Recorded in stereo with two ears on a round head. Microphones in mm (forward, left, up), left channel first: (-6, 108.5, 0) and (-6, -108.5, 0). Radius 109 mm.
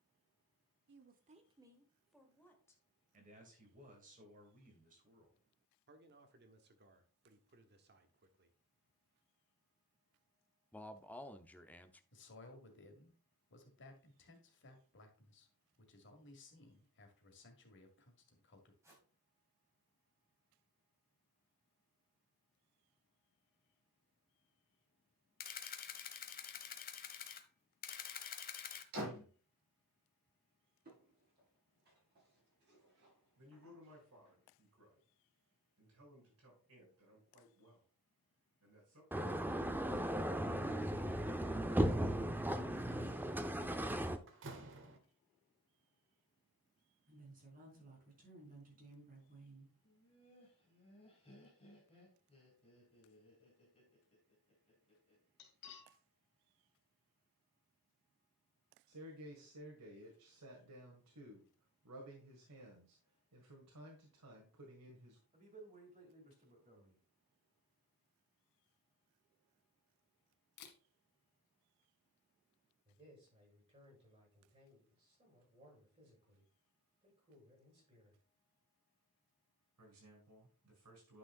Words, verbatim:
You will thank me for what? And as he was, so are we in this world. Hargan offered him a cigar, but he put it aside quickly. Bob Ollinger answered. The soil within was of that intense fat blackness which is only seen after a century of constant cultivation. Then you go to my father, he cried, and tell him to tell Aunt that I'm quite well, and that something... And then Sir Lancelot returned unto Dame Bragwaine. Sergei Sergeyich sat down too, rubbing his hands, and from time to time putting in his... Have you been worried lately, Mister Montgomery? With this, I returned to my companions, somewhat warmer physically, but cooler in spirit. For example, the first dwelling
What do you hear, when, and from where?
0.9 s a woman speaking: 45° right (ahead or behind), 1.0 m; by 2.8 s 15° left (ahead or behind), 2 m
3.1 s a man speaking: 35° right (ahead or behind), 3 m
5.9 s a man speaking: 45° right (ahead or behind), 1.3 m
10.7 s a man speaking: 5° left (ahead or behind), 0.7 m
12.1 s a man speaking: 50° left (ahead or behind), 2 m
18.8 s a whoosh: 10° right (ahead or behind), 4 m
25.4 s a camera shutter: 35° left (ahead or behind), 1.0 m
28.9 s a door slam: 65° right (ahead or behind), 6 m
30.9 s footsteps: 35° right (ahead or behind), 7 m; by 34.4 s 60° right (ahead or behind), 6 m
33.4 s a man speaking: 60° right (ahead or behind), 7 m
39.1 s a door slam: 10° right (ahead or behind), 0.6 m
44.3 s a door slam: 50° right (ahead or behind), 1.3 m
47.1 s a woman speaking: 35° right (ahead or behind), 4.5 m
49.8 s laughter: 25° left (ahead or behind), 4 m
55.4 s cutlery clinking: 75° left (ahead or behind), 2 m
58.9 s a man speaking: 70° right (ahead or behind), 2 m
65.3 s a man speaking: 25° right (ahead or behind), 2 m
70.6 s a camera shutter: 80° left, 1.5 m
72.8 s a man speaking: 25° right (ahead or behind), 8 m
79.8 s a man speaking: 70° right (ahead or behind), 5 m